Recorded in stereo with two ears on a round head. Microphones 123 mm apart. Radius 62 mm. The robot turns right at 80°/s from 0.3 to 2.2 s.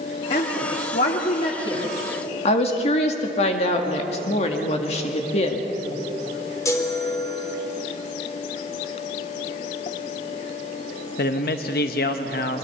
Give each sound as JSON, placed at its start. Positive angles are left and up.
{"t": 0.3, "sound": "a woman speaking", "azimuth_deg": 40, "distance_m": 2.0}
{"t": 2.5, "sound": "a woman speaking", "side_deg": 55, "distance_m": 1.9}
{"t": 6.7, "sound": "a chime", "side_deg": 25, "distance_m": 3.5}
{"t": 11.2, "sound": "a man speaking", "side_deg": 80, "distance_m": 1.0}